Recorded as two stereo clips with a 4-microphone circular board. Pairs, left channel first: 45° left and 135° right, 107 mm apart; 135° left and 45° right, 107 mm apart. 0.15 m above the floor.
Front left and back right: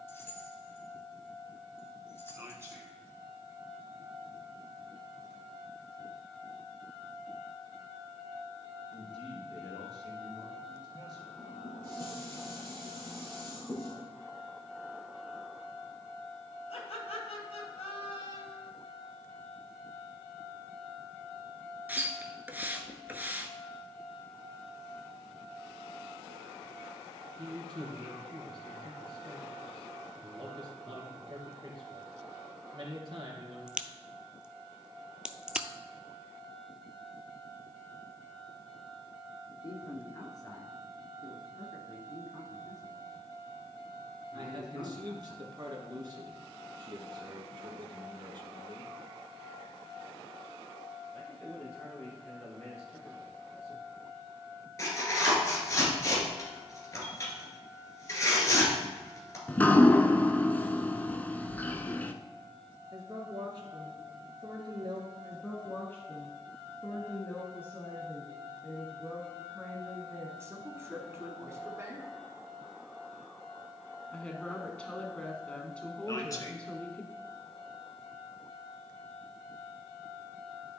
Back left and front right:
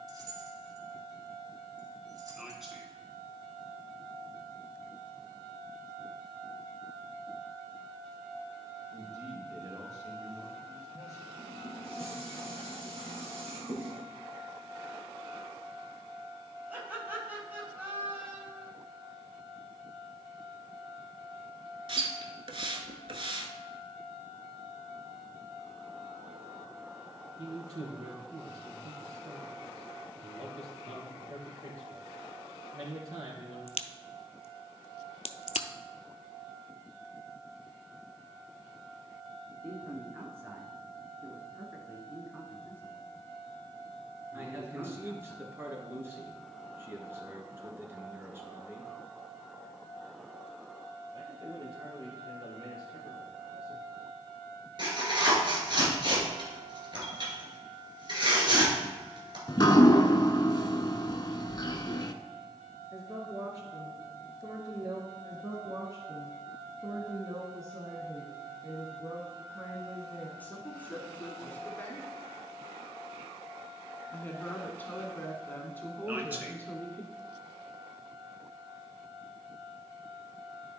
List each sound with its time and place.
0.1 s keys jangling: 15° right, 1.3 m
2.4 s a man speaking: 125° right, 1.5 m
8.9 s a man speaking: 100° right, 3 m
11.4 s dishes clattering: 20° right, 3 m
16.7 s laughter: 25° left, 3 m
21.9 s a splash: 65° right, 0.9 m
27.4 s a man speaking: 95° right, 2.5 m
33.7 s a crack: 145° left, 0.5 m
39.6 s a man speaking: 15° left, 1.9 m
44.3 s a man speaking: 105° right, 1.8 m
51.1 s a man speaking: 15° right, 3 m
54.8 s tearing paper: 10° right, 2 m
59.5 s dripping: 110° left, 0.6 m
62.9 s a woman speaking: 95° right, 2.5 m
65.2 s a woman speaking: 10° right, 1.3 m
70.4 s a man speaking: 170° right, 1.3 m
74.1 s a woman speaking: 105° left, 1.1 m
76.1 s a man speaking: 15° left, 1.6 m